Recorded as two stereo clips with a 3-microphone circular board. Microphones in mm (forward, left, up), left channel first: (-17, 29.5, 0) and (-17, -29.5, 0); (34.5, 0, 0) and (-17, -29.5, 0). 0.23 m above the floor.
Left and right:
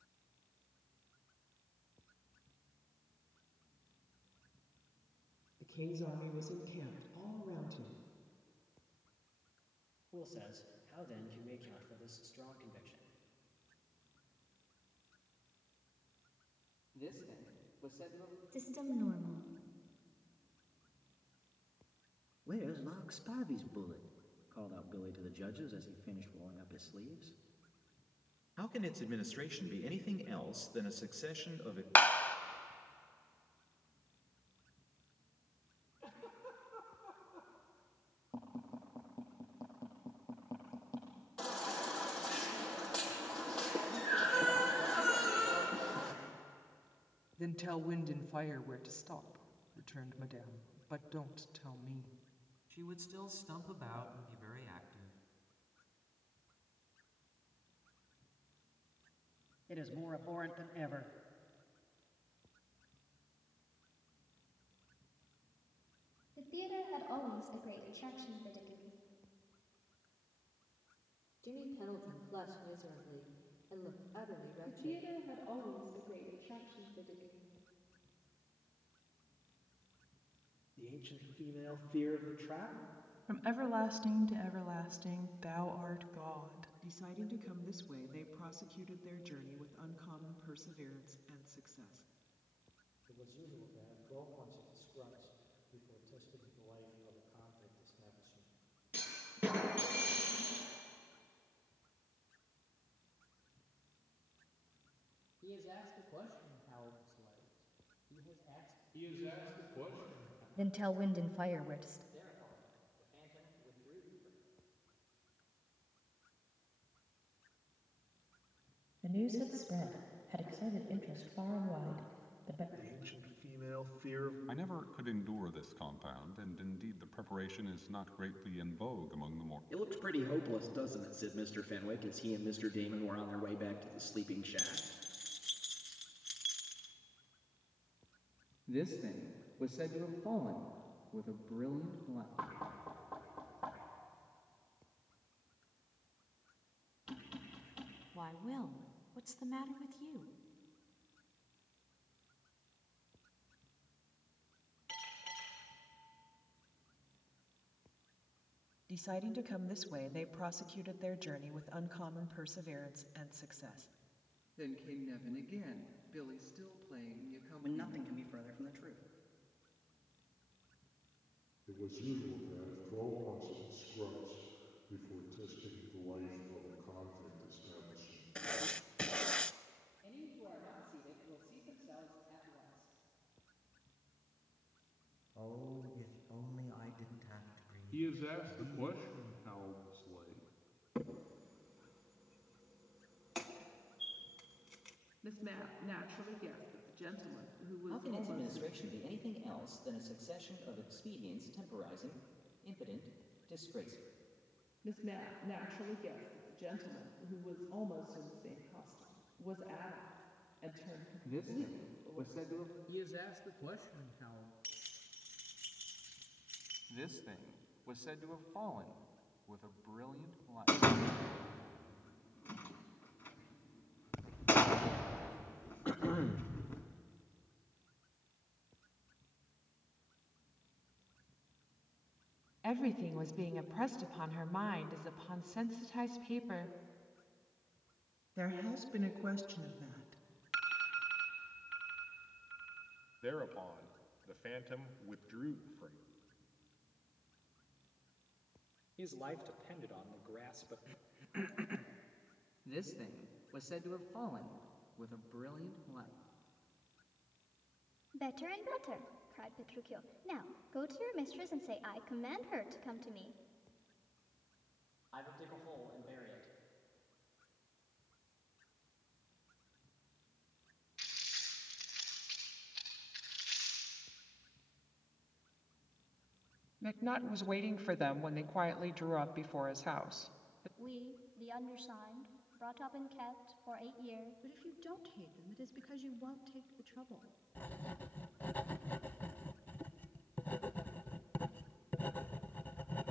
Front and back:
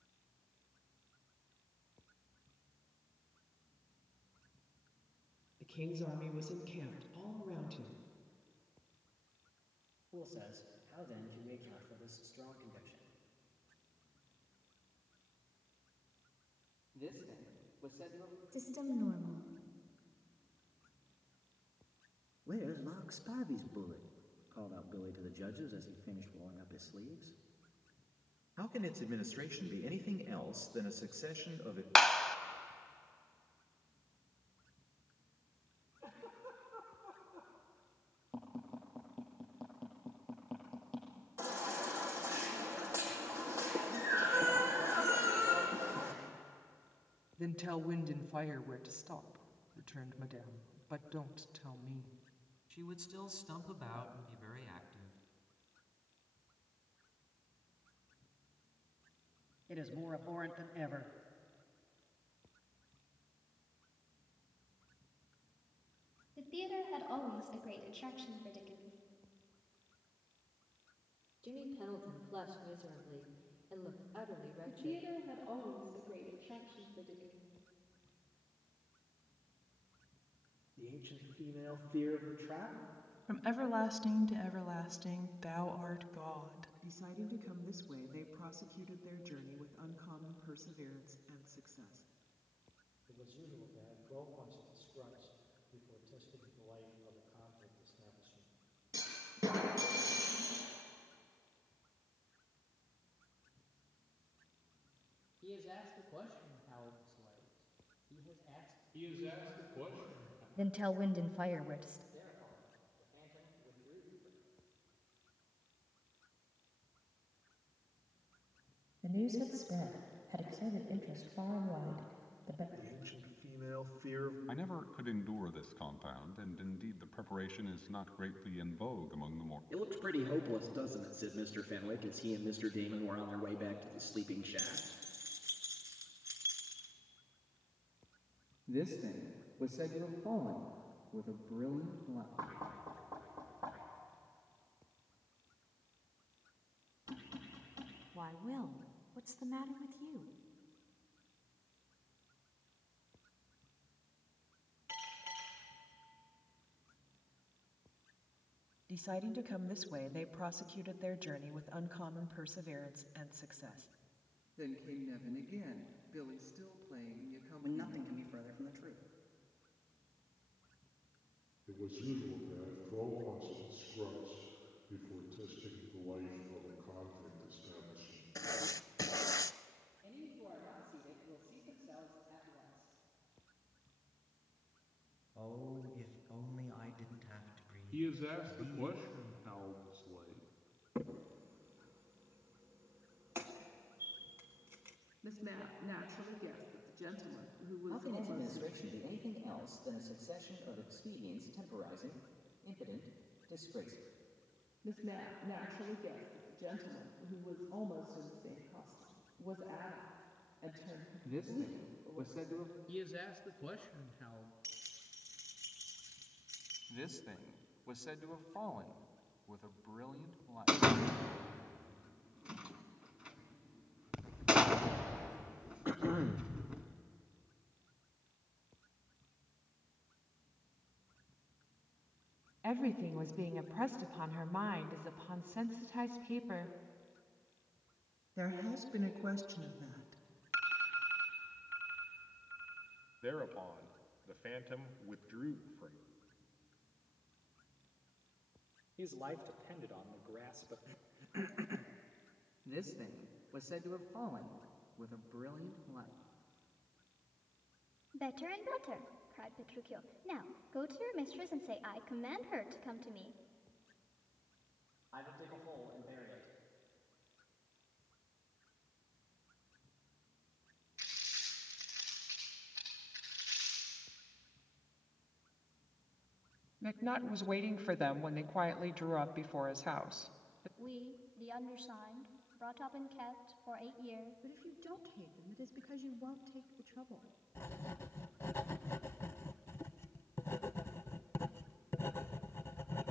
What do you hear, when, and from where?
5.6 s a woman speaking: 115° left, 5.5 m
10.1 s a man speaking: 170° left, 6 m
16.9 s a man speaking: 150° left, 6.5 m
18.5 s a woman speaking: 135° right, 2.5 m
22.5 s a man speaking: 165° right, 3 m
28.6 s a man speaking: straight behind, 2.5 m
31.9 s a clap: 105° left, 0.9 m
36.0 s a giggle: 165° left, 6.5 m
38.3 s tapping: 110° left, 6 m
41.4 s a baby crying: 165° left, 5 m
47.4 s a woman speaking: 160° left, 1.6 m
52.7 s a man speaking: 80° right, 2.0 m
59.7 s a man speaking: 150° left, 1.4 m
66.4 s a woman speaking: 120° left, 6 m
71.4 s a woman speaking: 135° left, 6 m
74.7 s a woman speaking: 145° left, 4.5 m
80.8 s a man speaking: 160° left, 6.5 m
83.3 s a woman speaking: 65° right, 1.1 m
86.8 s a woman speaking: 170° right, 2.5 m
93.1 s a man speaking: 140° left, 8.5 m
98.9 s a clunk: 150° right, 6.5 m
105.4 s a man speaking: 110° left, 7.5 m
108.9 s a man speaking: 140° left, 6.5 m
110.6 s a woman speaking: 125° right, 1.1 m
112.1 s a man speaking: 165° right, 8 m
119.0 s a woman speaking: 145° right, 3.5 m
122.8 s a man speaking: 140° right, 2.5 m
124.5 s a man speaking: 10° right, 1.0 m
129.7 s a man speaking: 160° left, 3 m
134.6 s keys jangling: 175° right, 2 m
138.7 s a man speaking: 170° right, 3 m
142.4 s knocking: 170° right, 5 m
148.1 s a woman speaking: straight behind, 2 m
154.9 s a bell: 165° left, 7 m
158.9 s a woman speaking: 145° right, 1.3 m
164.6 s a woman speaking: 170° right, 3.5 m
167.6 s a man speaking: 165° right, 4 m
171.7 s a man speaking: 145° left, 9 m
178.3 s writing: 20° left, 0.6 m
180.0 s a woman speaking: 160° left, 7 m
185.3 s a man speaking: 120° left, 3.5 m
187.9 s a man speaking: 150° left, 1.9 m
190.9 s a crack: straight behind, 2 m
195.2 s a woman speaking: 150° right, 3 m
197.9 s a man speaking: 175° right, 6.5 m
204.8 s a woman speaking: 175° right, 5 m
211.2 s a man speaking: 145° left, 2.5 m
212.9 s a man speaking: 100° left, 2.5 m
214.6 s keys jangling: 140° right, 2.5 m
216.9 s a man speaking: 65° right, 1.1 m
220.7 s a door slam: 140° left, 1.8 m
225.8 s throat clearing: 155° left, 2 m
232.6 s a woman speaking: 165° right, 1.5 m
238.4 s a woman speaking: 135° right, 3 m
240.5 s an alarm: 165° right, 3 m
243.2 s a man speaking: 140° right, 1.0 m
249.0 s a man speaking: 165° left, 3 m
250.9 s throat clearing: 160° right, 1.3 m
252.7 s a man speaking: 175° left, 3 m
258.1 s a woman speaking: 160° right, 1.1 m
265.1 s a man speaking: 170° left, 9.5 m
271.0 s crumpling: 175° left, 9.5 m
276.8 s a woman speaking: 135° right, 1.0 m
280.8 s a woman speaking: 120° right, 1.5 m
284.4 s a woman speaking: 175° right, 2.5 m
287.6 s writing: 45° left, 0.7 m